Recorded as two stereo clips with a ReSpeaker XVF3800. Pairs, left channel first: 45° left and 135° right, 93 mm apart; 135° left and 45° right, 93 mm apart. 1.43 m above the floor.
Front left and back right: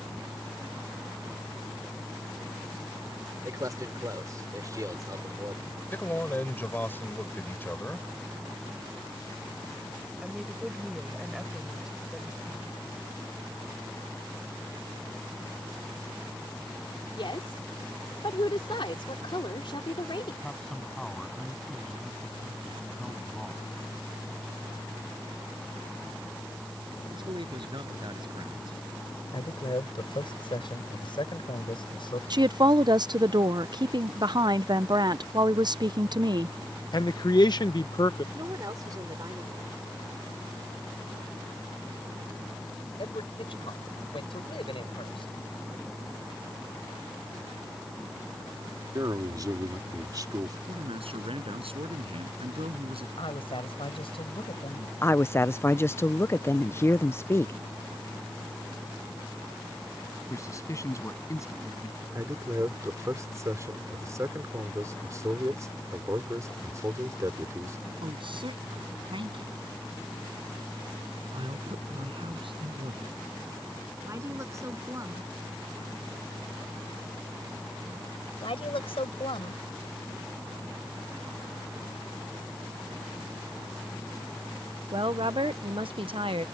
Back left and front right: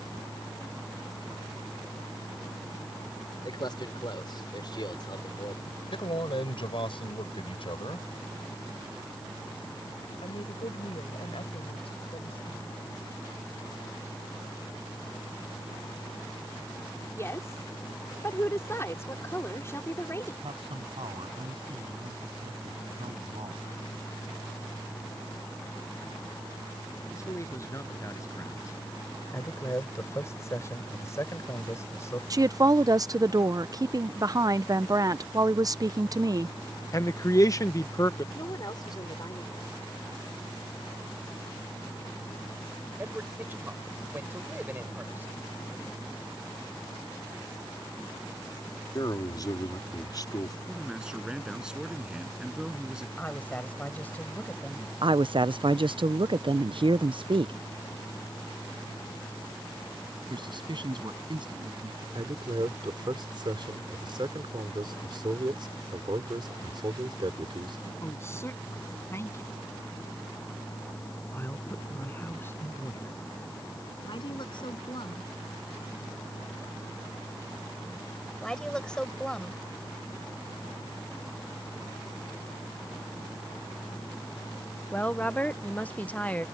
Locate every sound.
3.5 s a man speaking: 170° left
5.9 s a man speaking: 115° left
10.2 s a woman speaking: 140° left
17.2 s a woman speaking: 75° left
20.4 s a man speaking: 40° right
27.1 s a man speaking: 170° right
29.3 s a man speaking: 75° left
32.3 s a woman speaking: 95° right
36.9 s a man speaking: 85° left
38.3 s a woman speaking: straight behind
43.0 s a man speaking: 25° left
48.9 s a man speaking: straight behind
50.7 s a man speaking: 125° right
53.2 s a woman speaking: 60° left
55.0 s a woman speaking: 20° right
60.3 s a man speaking: 10° right
62.1 s a man speaking: 80° right
68.0 s a woman speaking: 165° right
71.3 s a man speaking: 160° right
74.0 s a woman speaking: 165° left
78.4 s a woman speaking: 55° left
84.9 s a woman speaking: 155° right